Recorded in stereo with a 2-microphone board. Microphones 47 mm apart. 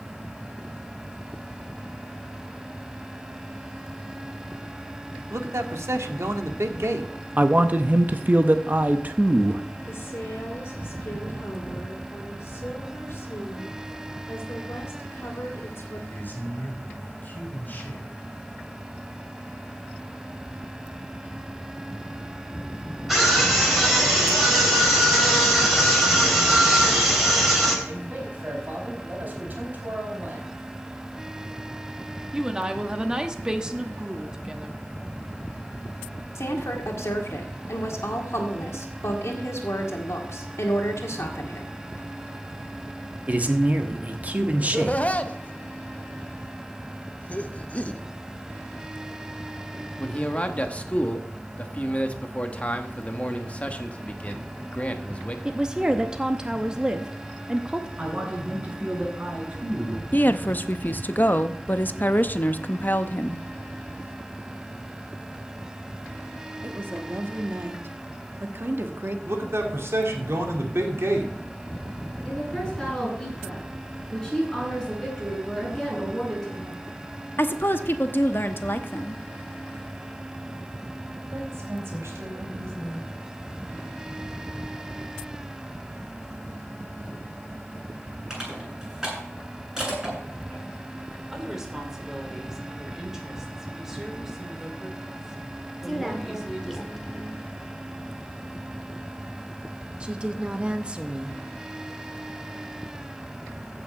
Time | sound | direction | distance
5.3 | a man speaking | 75° right (ahead or behind) | 1.3 m
7.4 | a man speaking | 35° right (ahead or behind) | 0.7 m
9.9 | a woman speaking | 60° left (ahead or behind) | 2.5 m
16.1 | a man speaking | 40° left (ahead or behind) | 3.5 m
23.1 | a scream | 5° right (ahead or behind) | 5 m
27.9 | a man speaking | 35° right (ahead or behind) | 4.5 m
32.3 | a woman speaking | 15° right (ahead or behind) | 1.2 m
36.4 | a woman speaking | 70° left (ahead or behind) | 1.7 m
43.3 | a man speaking | 30° right (ahead or behind) | 1.3 m
44.6 | laughter | 30° left (ahead or behind) | 0.7 m
50.0 | a man speaking | 30° left (ahead or behind) | 1.2 m
55.5 | a woman speaking | 15° right (ahead or behind) | 0.7 m
58.0 | a man speaking | 35° right (ahead or behind) | 6 m
60.1 | a woman speaking | 40° left (ahead or behind) | 0.6 m
66.6 | a woman speaking | 50° right (ahead or behind) | 1.2 m
69.2 | a man speaking | 65° right (ahead or behind) | 2.5 m
72.2 | a woman speaking | 10° left (ahead or behind) | 7 m
77.4 | a woman speaking | 50° left (ahead or behind) | 0.9 m
81.3 | a woman speaking | 60° right (ahead or behind) | 3.5 m
88.3 | crushing | 10° right (ahead or behind) | 8.5 m
91.3 | a woman speaking | 10° right (ahead or behind) | 3 m
95.8 | a woman speaking | centre (ahead or behind) | 1.8 m
100.0 | a woman speaking | 20° right (ahead or behind) | 1.1 m